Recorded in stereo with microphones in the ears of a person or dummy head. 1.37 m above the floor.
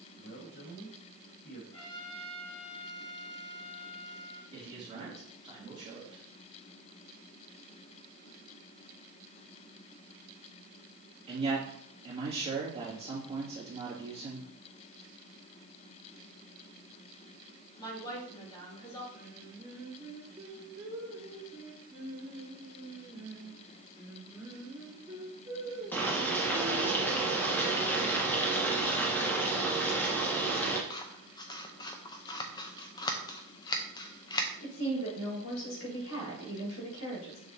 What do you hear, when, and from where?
0.2 s a man speaking: 60° left (ahead or behind), 1.8 m
1.7 s a trumpet: 35° left (ahead or behind), 4 m
4.5 s a man speaking: 30° right (ahead or behind), 2.5 m
11.3 s a man speaking: 25° right (ahead or behind), 2.5 m
17.8 s a woman speaking: 20° left (ahead or behind), 2.5 m
19.1 s singing: 15° right (ahead or behind), 2.5 m
25.9 s boiling: 15° left (ahead or behind), 1.3 m
30.9 s scissors: 20° left (ahead or behind), 0.8 m
34.6 s a woman speaking: 85° left, 4 m